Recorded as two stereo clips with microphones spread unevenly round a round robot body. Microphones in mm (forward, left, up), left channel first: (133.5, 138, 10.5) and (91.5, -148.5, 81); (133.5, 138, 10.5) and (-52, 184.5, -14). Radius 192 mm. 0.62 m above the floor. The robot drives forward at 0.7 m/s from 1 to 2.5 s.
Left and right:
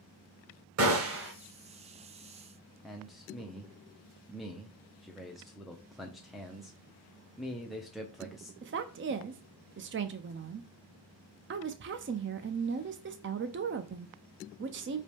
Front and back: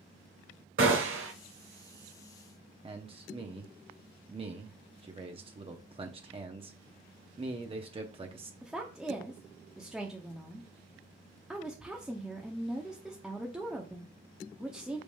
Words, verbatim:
And me, me, she raised little clenched hands. Me, they stripped like a... S the fact is, the stranger went on, I was passing here and noticed this outer door open, which seemed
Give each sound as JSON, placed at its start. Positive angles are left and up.
{"t": 0.8, "sound": "a gunshot", "azimuth_deg": -150, "distance_m": 0.5}
{"t": 2.8, "sound": "a man speaking", "azimuth_deg": 155, "distance_m": 0.6}
{"t": 8.6, "sound": "a woman speaking", "azimuth_deg": -125, "distance_m": 0.5}